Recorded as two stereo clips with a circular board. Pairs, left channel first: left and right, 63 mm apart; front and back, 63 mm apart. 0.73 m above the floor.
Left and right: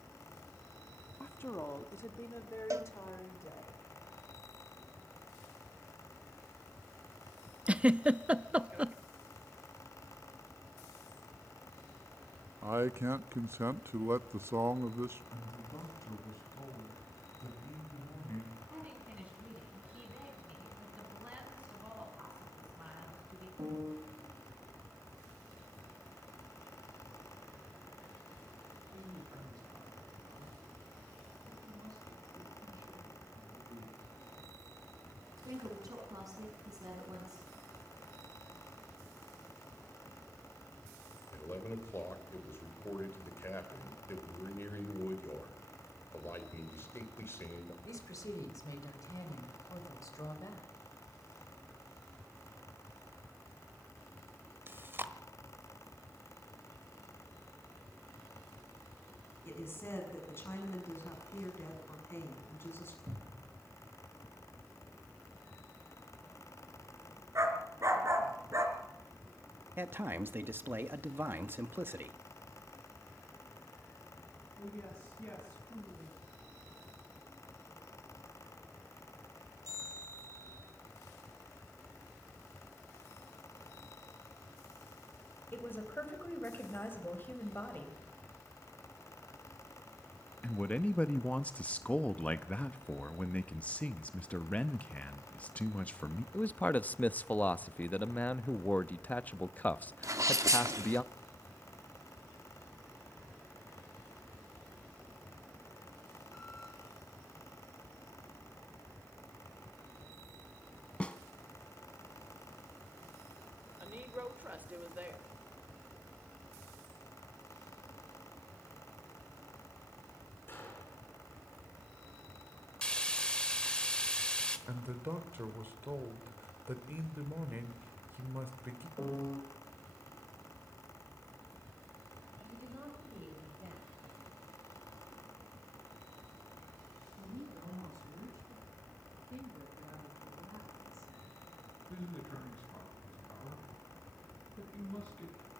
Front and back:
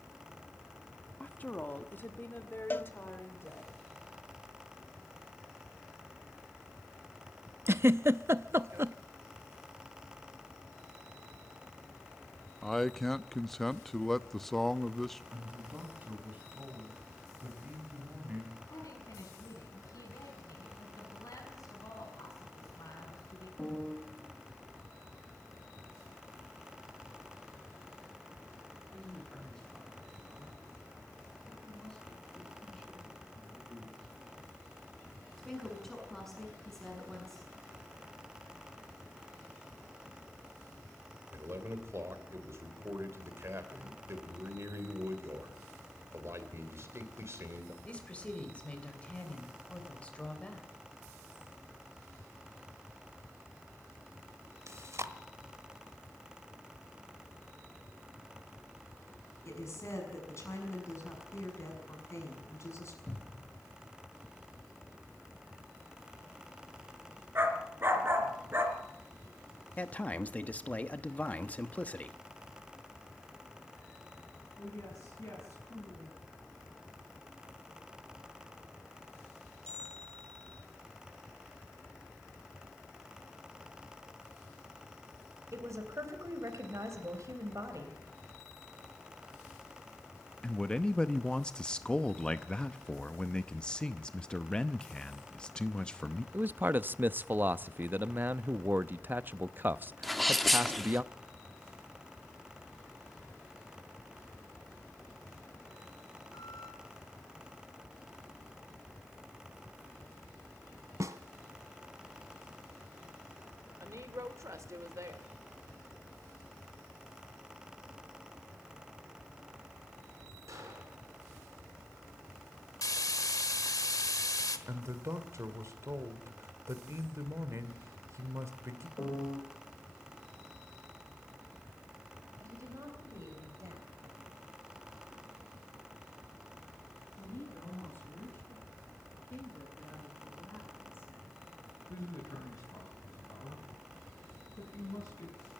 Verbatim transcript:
After all, it had been a very tiring day. I can't consent to let the song of this Think of the top last week, he said it was. At eleven o'clock, it was reported to the captain that we were nearing the wood yard, the light being distinctly seen. These proceedings made D'Artagnan and Porthos draw back. It is said that the Chinaman does not fear death or pain, which is a At times, they display a divine simplicity. Oh, yes, yes, truly. It was a perfectly recognizable human body. And what anybody wants to scold like that for when they can sing as Mister Wren can is too much for me. It was part of Smith's philosophy that a man who wore detachable cuffs had passed beyond... A Negro trustee was there. And the doctor was told that in the morning he must begin. He did not believe in death. He almost reached it. He looked out of the lab and said, "Prison attorney's spot is powerful, but you must get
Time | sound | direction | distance
1.2 | a woman speaking | 55° left | 1.0 m
2.7 | a cowbell | 60° right | 0.7 m
7.7 | a giggle | 155° right | 0.5 m
12.6 | a man speaking | 85° right | 0.5 m
15.3 | a man speaking | 115° left | 5.5 m
18.7 | a woman speaking | 25° right | 5.5 m
23.6 | a piano | 75° right | 4 m
28.9 | a man speaking | 80° right | 8.5 m
35.4 | a woman speaking | 85° right | 6.5 m
41.3 | a man speaking | 135° left | 3.5 m
47.9 | a woman speaking | 70° left | 3 m
54.7 | chewing | 145° right | 1.2 m
59.5 | a woman speaking | 40° left | 6.5 m
63.1 | a cupboard door | 55° right | 1.6 m
67.3 | a dog barking | 130° right | 3 m
69.8 | a man speaking | 60° right | 1.0 m
74.6 | a woman speaking | 45° left | 6 m
79.6 | a bell | 80° right | 10 m
85.5 | a woman speaking | 145° left | 3 m
90.4 | a man speaking | 55° left | 0.6 m
96.3 | a man speaking | 140° left | 0.5 m
100.0 | a sneeze | 90° right | 1.7 m
106.3 | a squeak | 5° left | 6 m
111.0 | a snare drum | 155° left | 1.1 m
113.8 | a woman speaking | 150° right | 2.5 m
120.5 | a gunshot | 145° left | 5.5 m
122.8 | frying | 15° left | 1.6 m
124.7 | a man speaking | 145° right | 2 m
129.0 | a piano | 20° left | 3.5 m
132.4 | a woman speaking | 145° right | 4.5 m
137.2 | a woman speaking | 60° right | 8.5 m
141.9 | a man speaking | 30° left | 7.5 m